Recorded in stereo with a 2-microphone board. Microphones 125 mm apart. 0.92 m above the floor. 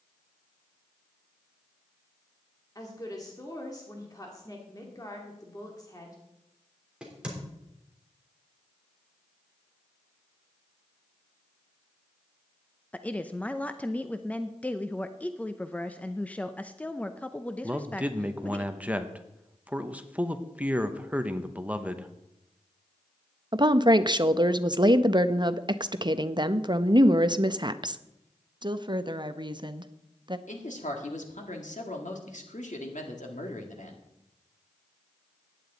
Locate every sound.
2.8 s a woman speaking: 30° left (ahead or behind), 1.8 m
7.0 s a crack: 10° right (ahead or behind), 3.5 m
12.9 s a woman speaking: 10° left (ahead or behind), 0.6 m
17.6 s a man speaking: 10° right (ahead or behind), 0.8 m
23.5 s a woman speaking: 35° right (ahead or behind), 0.6 m
28.6 s a woman speaking: 35° right (ahead or behind), 0.8 m
30.5 s a man speaking: 75° left (ahead or behind), 2.0 m